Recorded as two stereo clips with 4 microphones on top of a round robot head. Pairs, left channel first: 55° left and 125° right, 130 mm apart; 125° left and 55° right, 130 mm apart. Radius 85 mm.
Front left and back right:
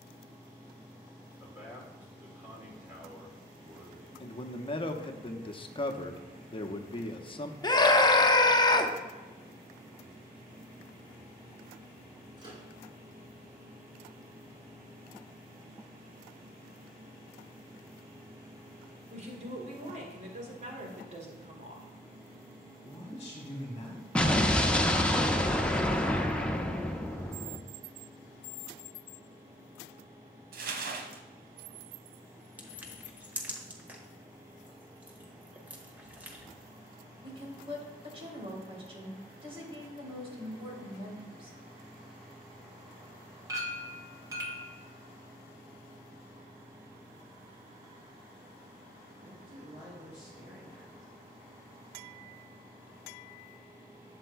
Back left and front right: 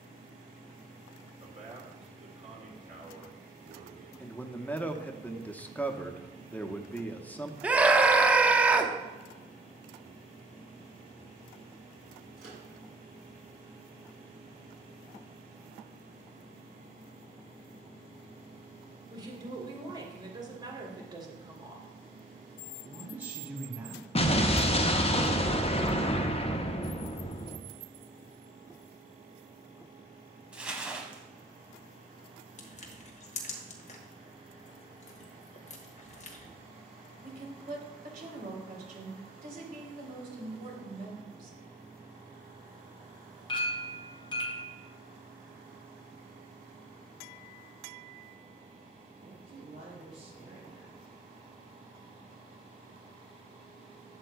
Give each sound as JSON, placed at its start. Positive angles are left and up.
{"t": 1.4, "sound": "a man speaking", "azimuth_deg": -50, "distance_m": 2.0}
{"t": 4.2, "sound": "a man speaking", "azimuth_deg": 50, "distance_m": 0.9}
{"t": 7.6, "sound": "a scream", "azimuth_deg": 20, "distance_m": 1.0}
{"t": 12.4, "sound": "a microwave", "azimuth_deg": -65, "distance_m": 4.0}
{"t": 19.1, "sound": "a woman speaking", "azimuth_deg": -110, "distance_m": 2.5}
{"t": 22.8, "sound": "a man speaking", "azimuth_deg": 5, "distance_m": 1.7}
{"t": 24.1, "sound": "an explosion", "azimuth_deg": 135, "distance_m": 0.9}
{"t": 30.5, "sound": "crumpling", "azimuth_deg": -140, "distance_m": 0.9}
{"t": 32.6, "sound": "crushing", "azimuth_deg": 160, "distance_m": 1.4}
{"t": 37.2, "sound": "a woman speaking", "azimuth_deg": -75, "distance_m": 3.0}
{"t": 43.5, "sound": "a clink", "azimuth_deg": 175, "distance_m": 1.4}
{"t": 49.2, "sound": "a man speaking", "azimuth_deg": -65, "distance_m": 4.0}